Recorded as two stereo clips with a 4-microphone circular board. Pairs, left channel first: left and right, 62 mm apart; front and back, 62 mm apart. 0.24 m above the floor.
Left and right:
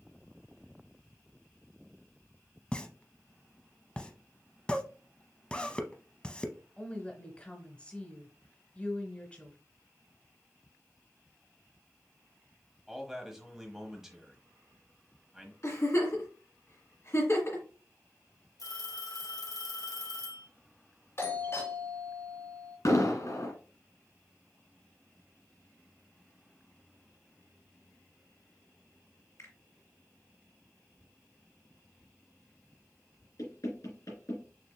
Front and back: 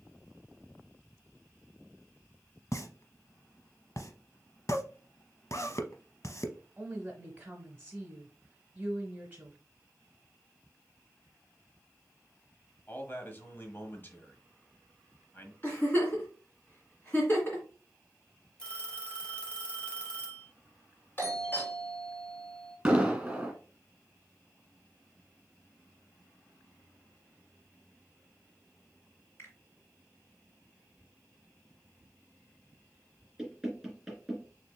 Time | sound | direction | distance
2.7 | a pop | 20° left | 0.6 m
6.8 | a woman speaking | 135° left | 1.0 m
12.9 | a man speaking | 15° right | 1.3 m
15.6 | a giggle | 55° left | 2 m
18.6 | a phone ringing | 75° left | 2.5 m
21.2 | a doorbell | 50° left | 4 m
22.9 | an explosion | 105° left | 1.6 m
29.4 | a finger snap | 50° left | 3.5 m
33.4 | knocking | 95° left | 2.5 m